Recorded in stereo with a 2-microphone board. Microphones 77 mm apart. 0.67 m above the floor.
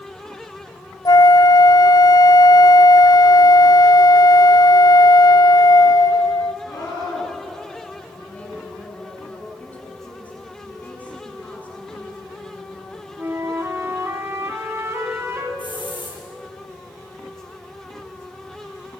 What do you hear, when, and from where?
1.1 s a flute: 50° left (ahead or behind), 0.5 m
6.6 s a scream: 40° left (ahead or behind), 9 m
8.2 s a woman speaking: 20° left (ahead or behind), 8.5 m
13.2 s a flute: 30° right (ahead or behind), 2 m
15.6 s a hiss: 70° left (ahead or behind), 6.5 m